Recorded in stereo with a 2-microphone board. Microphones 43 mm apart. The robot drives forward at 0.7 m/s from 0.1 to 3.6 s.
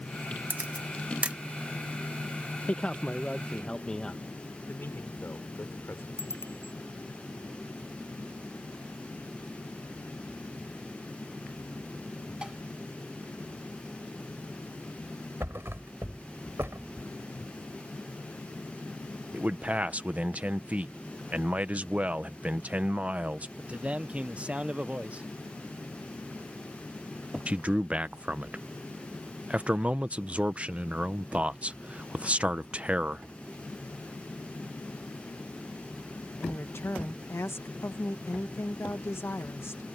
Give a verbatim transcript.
Take off my rugs and help me up. Didn't think so. Good Christmas. It would pass within ten feet, and might as well have been ten miles. But to them came the sound of a voice. She drew back from it. After a moment's absorption in her own thoughts, with a start of terror. In return, ask of me anything thou desirest,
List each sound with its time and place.
0.5 s a camera shutter: 45° right (ahead or behind); by 1.4 s 35° right (ahead or behind)
2.7 s a man speaking: 30° left (ahead or behind); by 4.2 s 15° left (ahead or behind)
4.7 s a man speaking: 55° left (ahead or behind)
6.2 s a bicycle bell: 65° left (ahead or behind)
12.4 s dishes clattering: 20° right (ahead or behind)
15.4 s a thud: 75° right (ahead or behind)
19.3 s a man speaking: 35° right (ahead or behind)
23.6 s a man speaking: 30° right (ahead or behind)
27.5 s a man speaking: 30° right (ahead or behind)
36.4 s a woman speaking: 80° left